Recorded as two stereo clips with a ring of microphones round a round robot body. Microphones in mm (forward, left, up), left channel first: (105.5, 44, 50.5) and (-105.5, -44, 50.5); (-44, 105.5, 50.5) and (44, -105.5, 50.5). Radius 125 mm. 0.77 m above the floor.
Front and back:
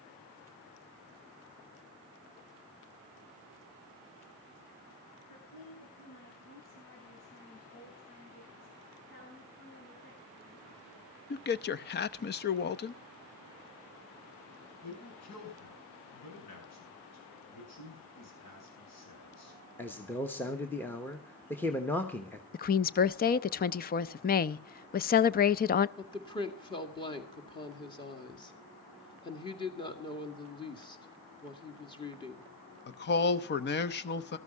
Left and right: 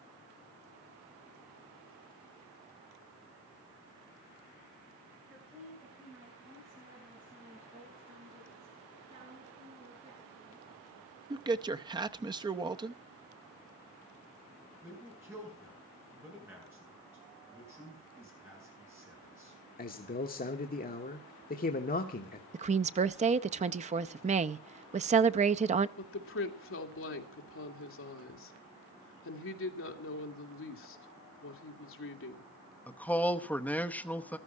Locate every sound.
5.3 s a woman speaking: 15° left, 9.5 m; by 11.1 s 10° right, 13 m
11.3 s a man speaking: straight ahead, 0.7 m
14.8 s a man speaking: 10° left, 7.5 m
19.8 s a man speaking: 100° left, 1.2 m
22.5 s a woman speaking: 15° right, 0.6 m
26.0 s a woman speaking: 90° left, 2 m
32.9 s a man speaking: 30° left, 0.9 m